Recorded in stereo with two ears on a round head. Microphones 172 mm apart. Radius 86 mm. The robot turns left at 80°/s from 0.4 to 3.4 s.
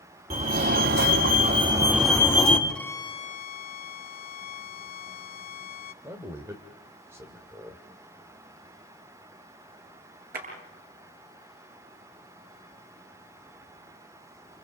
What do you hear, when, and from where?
0.3 s a fire alarm: 50° right, 3.5 m; by 2.6 s 135° left, 3.5 m
2.7 s a violin: 175° left, 1.9 m; by 5.9 s 120° left, 1.9 m
6.0 s a man speaking: 15° right (ahead or behind), 1.9 m
10.3 s a clap: 50° right (ahead or behind), 8 m